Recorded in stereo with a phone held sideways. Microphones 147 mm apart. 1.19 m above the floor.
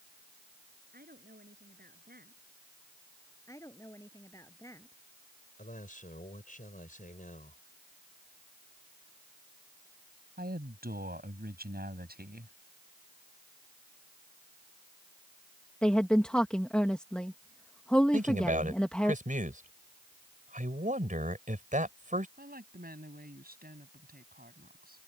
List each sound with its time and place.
0.9 s a woman speaking: 80° right
3.5 s a woman speaking: 20° left (ahead or behind)
5.6 s a man speaking: 60° left (ahead or behind)
10.4 s a woman speaking: 85° right
15.8 s a woman speaking: 5° left (ahead or behind)
18.1 s a man speaking: 55° right (ahead or behind)
22.4 s a woman speaking: 75° right (ahead or behind)